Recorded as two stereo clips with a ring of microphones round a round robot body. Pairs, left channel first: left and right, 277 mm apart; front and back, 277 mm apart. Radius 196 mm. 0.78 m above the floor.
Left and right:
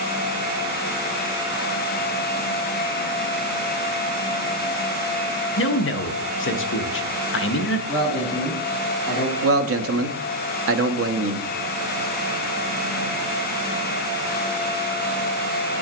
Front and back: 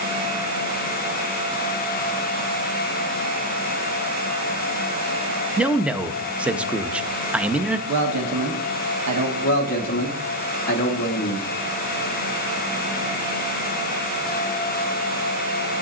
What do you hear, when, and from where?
5.6 s a man speaking: 95° left, 0.7 m
7.9 s a man speaking: 170° left, 1.2 m
9.4 s a man speaking: 60° right, 0.8 m